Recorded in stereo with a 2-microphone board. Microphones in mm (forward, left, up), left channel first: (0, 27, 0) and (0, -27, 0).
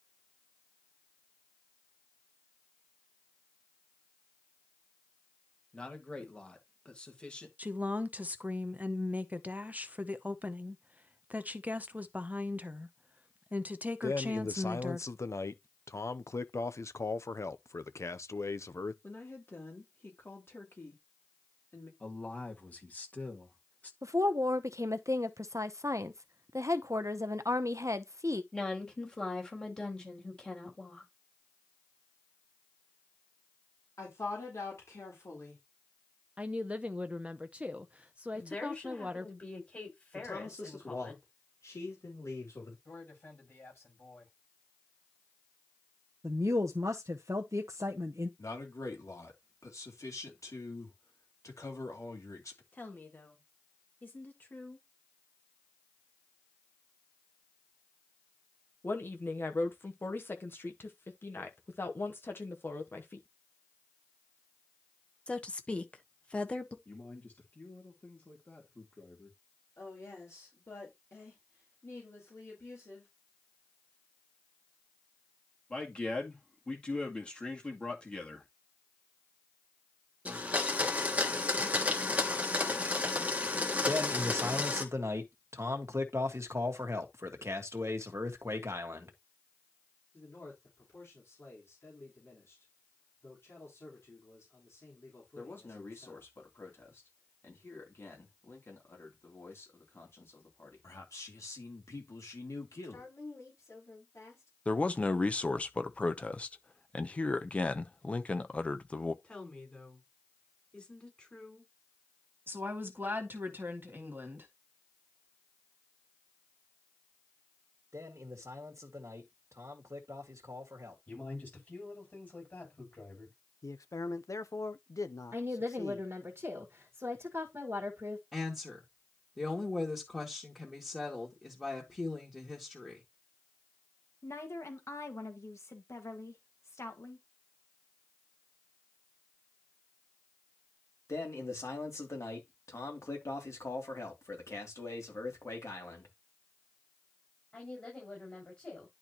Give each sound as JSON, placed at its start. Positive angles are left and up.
{"t": 5.7, "sound": "a man speaking", "side_deg": 20, "distance_m": 1.8}
{"t": 7.6, "sound": "a woman speaking", "side_deg": -30, "distance_m": 0.8}
{"t": 14.0, "sound": "a man speaking", "side_deg": 65, "distance_m": 0.7}
{"t": 19.0, "sound": "a woman speaking", "side_deg": 45, "distance_m": 3.0}
{"t": 22.0, "sound": "a man speaking", "side_deg": 30, "distance_m": 2.0}
{"t": 24.0, "sound": "a woman speaking", "side_deg": -75, "distance_m": 0.8}
{"t": 28.5, "sound": "a woman speaking", "side_deg": 15, "distance_m": 3.0}
{"t": 34.0, "sound": "a woman speaking", "side_deg": 65, "distance_m": 3.5}
{"t": 36.4, "sound": "a woman speaking", "side_deg": -25, "distance_m": 0.7}
{"t": 38.3, "sound": "a woman speaking", "side_deg": 25, "distance_m": 5.5}
{"t": 40.1, "sound": "a man speaking", "side_deg": 75, "distance_m": 3.5}
{"t": 42.9, "sound": "a man speaking", "side_deg": 50, "distance_m": 9.0}
{"t": 46.2, "sound": "a woman speaking", "side_deg": -80, "distance_m": 0.8}
{"t": 48.4, "sound": "a man speaking", "side_deg": 80, "distance_m": 3.0}
{"t": 52.7, "sound": "a woman speaking", "side_deg": 40, "distance_m": 2.5}
{"t": 58.8, "sound": "a woman speaking", "side_deg": 45, "distance_m": 1.0}
{"t": 65.3, "sound": "a woman speaking", "side_deg": 20, "distance_m": 1.2}
{"t": 66.8, "sound": "a man speaking", "side_deg": 35, "distance_m": 2.5}
{"t": 69.8, "sound": "a woman speaking", "side_deg": 60, "distance_m": 4.0}
{"t": 75.7, "sound": "a man speaking", "side_deg": 20, "distance_m": 2.5}
{"t": 80.2, "sound": "a blender", "side_deg": -25, "distance_m": 1.4}
{"t": 83.8, "sound": "a man speaking", "side_deg": -60, "distance_m": 1.7}
{"t": 90.1, "sound": "a man speaking", "side_deg": 50, "distance_m": 4.0}
{"t": 95.3, "sound": "a man speaking", "side_deg": 50, "distance_m": 3.5}
{"t": 100.8, "sound": "a man speaking", "side_deg": 80, "distance_m": 2.5}
{"t": 102.8, "sound": "a woman speaking", "side_deg": 65, "distance_m": 4.5}
{"t": 104.7, "sound": "a man speaking", "side_deg": 25, "distance_m": 0.9}
{"t": 109.2, "sound": "a woman speaking", "side_deg": 20, "distance_m": 5.0}
{"t": 112.5, "sound": "a woman speaking", "side_deg": -40, "distance_m": 2.0}
{"t": 117.9, "sound": "a man speaking", "side_deg": -75, "distance_m": 1.8}
{"t": 121.1, "sound": "a man speaking", "side_deg": 35, "distance_m": 8.5}
{"t": 123.6, "sound": "a man speaking", "side_deg": 80, "distance_m": 0.7}
{"t": 125.3, "sound": "a woman speaking", "side_deg": -50, "distance_m": 1.8}
{"t": 128.3, "sound": "a woman speaking", "side_deg": 5, "distance_m": 2.0}
{"t": 134.2, "sound": "a woman speaking", "side_deg": 65, "distance_m": 1.8}
{"t": 141.1, "sound": "a man speaking", "side_deg": 70, "distance_m": 3.0}
{"t": 147.5, "sound": "a woman speaking", "side_deg": 25, "distance_m": 5.5}